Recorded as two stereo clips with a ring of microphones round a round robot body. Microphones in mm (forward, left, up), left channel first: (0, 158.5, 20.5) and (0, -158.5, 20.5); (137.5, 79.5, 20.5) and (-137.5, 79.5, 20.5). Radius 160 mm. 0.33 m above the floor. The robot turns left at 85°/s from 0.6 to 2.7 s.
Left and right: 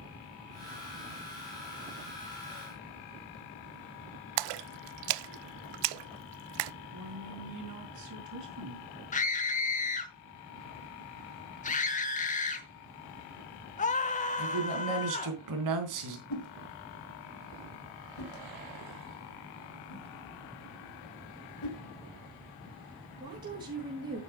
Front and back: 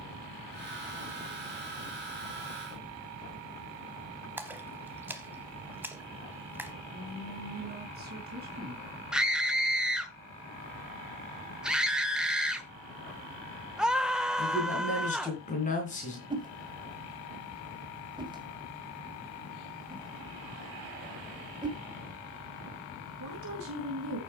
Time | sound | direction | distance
4.4 | a splash | 95° right | 0.5 m
6.9 | a woman speaking | 120° right | 4 m
9.1 | a scream | 95° left | 1.0 m
14.4 | a man speaking | 65° right | 3 m
16.3 | a whoosh | 110° left | 2.5 m
23.2 | a woman speaking | 150° right | 2.5 m